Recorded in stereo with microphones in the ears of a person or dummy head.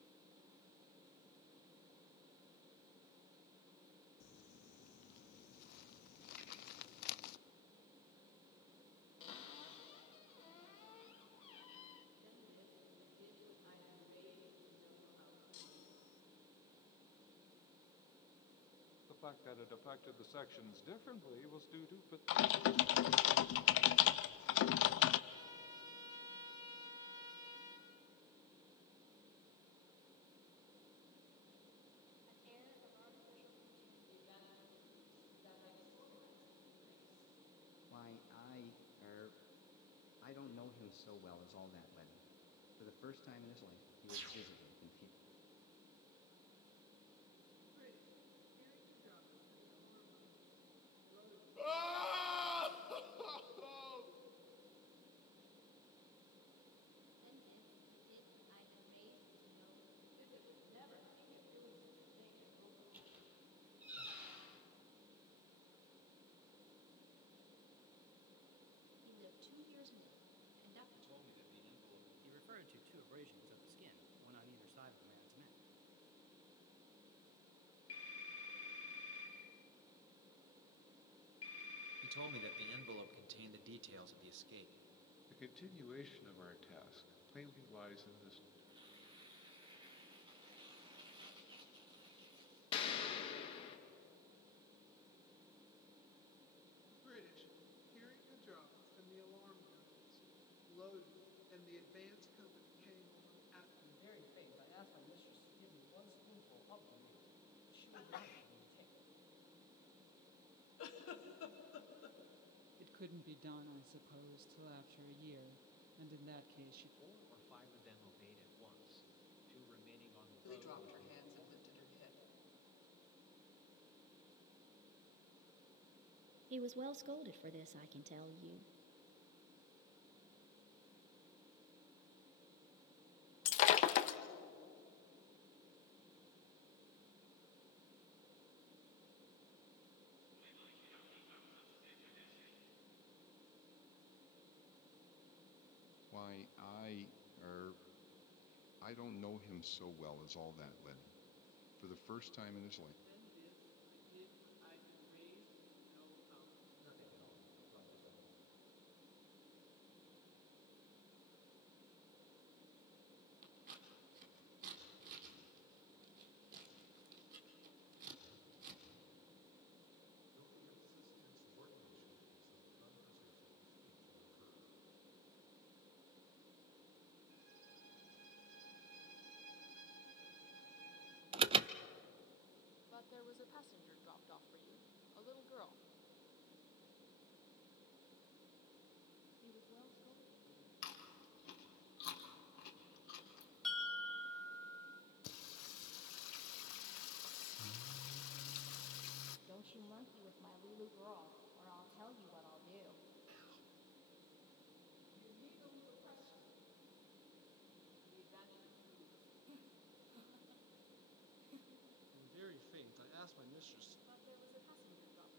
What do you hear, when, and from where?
4.2 s crumpling: 55° left (ahead or behind), 0.6 m
6.4 s a finger snap: 5° left (ahead or behind), 10 m
9.2 s a cupboard door: 30° left (ahead or behind), 3 m
12.2 s a woman speaking: 70° right (ahead or behind), 7 m
15.5 s a chime: 60° left (ahead or behind), 3 m
19.1 s a man speaking: 20° left (ahead or behind), 0.9 m
22.3 s typing on a keyboard: 75° left (ahead or behind), 0.7 m
25.3 s a trumpet: 25° right (ahead or behind), 4.5 m
32.3 s a woman speaking: 40° right (ahead or behind), 4.5 m
34.0 s a woman speaking: 30° left (ahead or behind), 7.5 m
37.9 s a man speaking: 55° left (ahead or behind), 1.1 m
44.1 s a gunshot: 80° right, 5.5 m
47.6 s a woman speaking: 50° right (ahead or behind), 3 m
51.6 s crying: 5° right (ahead or behind), 1.3 m
57.2 s a woman speaking: 80° right, 3 m
60.0 s a woman speaking: 85° right, 5.5 m
62.8 s a squeak: 15° right (ahead or behind), 6.5 m
69.0 s a woman speaking: 65° right (ahead or behind), 2.5 m
70.9 s a man speaking: 40° right (ahead or behind), 2.5 m
72.2 s a man speaking: 40° right (ahead or behind), 0.7 m
77.9 s a phone ringing: 30° left (ahead or behind), 6.5 m
82.0 s a man speaking: 70° right (ahead or behind), 1.2 m
85.3 s a man speaking: centre (ahead or behind), 1.9 m
88.6 s tearing paper: 25° right (ahead or behind), 2 m
92.7 s an explosion: 30° left (ahead or behind), 2.5 m
96.9 s a woman speaking: centre (ahead or behind), 2.5 m
103.8 s a man speaking: 25° left (ahead or behind), 2.5 m
107.9 s a sneeze: 55° left (ahead or behind), 1.0 m
110.8 s a giggle: 80° left, 3 m
112.8 s a woman speaking: 55° right (ahead or behind), 0.6 m
117.0 s a man speaking: centre (ahead or behind), 2 m
120.4 s a woman speaking: 80° left, 3.5 m
126.5 s a woman speaking: 45° right (ahead or behind), 0.5 m
133.4 s breaking glass: 45° left (ahead or behind), 1.1 m
140.3 s whispering: 60° right (ahead or behind), 4.5 m
146.1 s a man speaking: 45° left (ahead or behind), 0.6 m
153.0 s a woman speaking: 80° right, 4 m
156.8 s a man speaking: 75° right (ahead or behind), 5.5 m
163.4 s scissors: 55° right (ahead or behind), 2.5 m
170.3 s a man speaking: 85° right, 5.5 m
177.3 s a violin: 60° right (ahead or behind), 1.3 m
181.3 s an alarm: 25° right (ahead or behind), 0.6 m
182.9 s a woman speaking: 30° left (ahead or behind), 0.7 m
189.4 s a woman speaking: 20° left (ahead or behind), 2 m
190.8 s chewing: 60° left (ahead or behind), 4 m
193.6 s a bell: 5° left (ahead or behind), 1.2 m
195.2 s singing: 80° left, 1.1 m
199.5 s a woman speaking: 10° right (ahead or behind), 1.5 m
203.3 s whispering: 85° right, 1.2 m
205.1 s a woman speaking: 35° right (ahead or behind), 9 m
208.1 s a woman speaking: 15° right (ahead or behind), 3.5 m
209.5 s laughter: 35° right (ahead or behind), 1.4 m
212.1 s a man speaking: 75° right (ahead or behind), 0.8 m
214.1 s a woman speaking: 30° right (ahead or behind), 1.2 m